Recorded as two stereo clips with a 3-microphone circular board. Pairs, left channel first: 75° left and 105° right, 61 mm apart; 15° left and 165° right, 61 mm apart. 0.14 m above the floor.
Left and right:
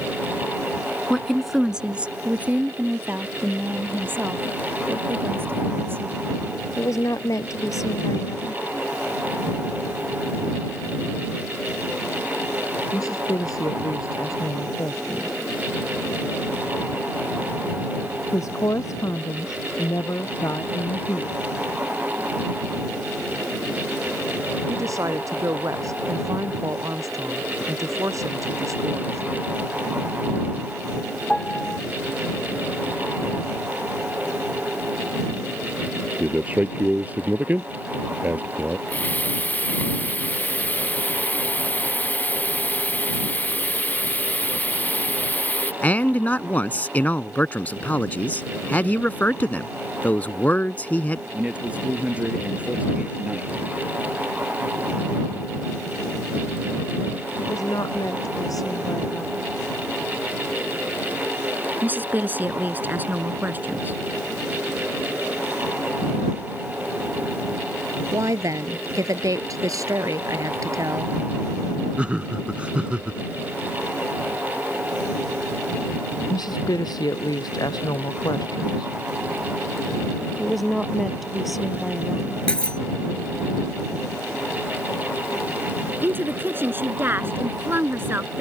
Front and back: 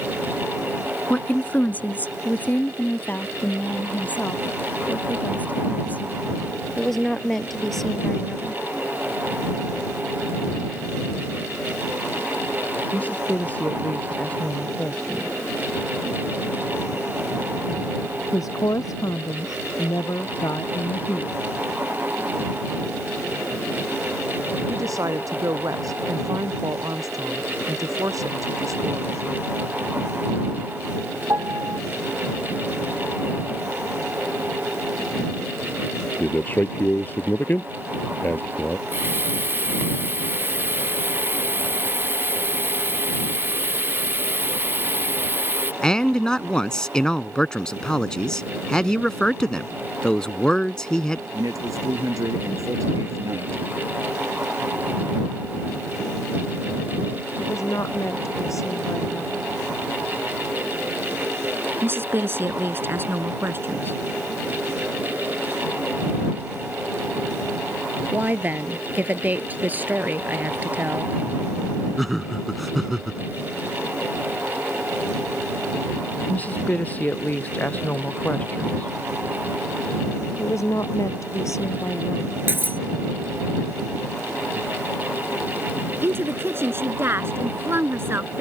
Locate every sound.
1.1 s a woman speaking: 10° left; by 6.2 s 50° right
6.8 s a woman speaking: 100° left
12.9 s a woman speaking: 75° left
18.3 s a woman speaking: 40° left
24.7 s a woman speaking: 140° right
31.3 s a piano: 155° left
36.2 s a man speaking: 40° right
38.9 s a running tap: 140° left
45.8 s a man speaking: 80° left
51.3 s a man speaking: 170° right
57.4 s a woman speaking: 50° left
61.8 s a woman speaking: 145° right
68.1 s a woman speaking: 110° right
72.0 s laughter: 75° right
76.3 s a woman speaking: 80° left
80.4 s a woman speaking: 15° right
82.5 s cutlery clinking: 145° left
86.0 s a woman speaking: 140° right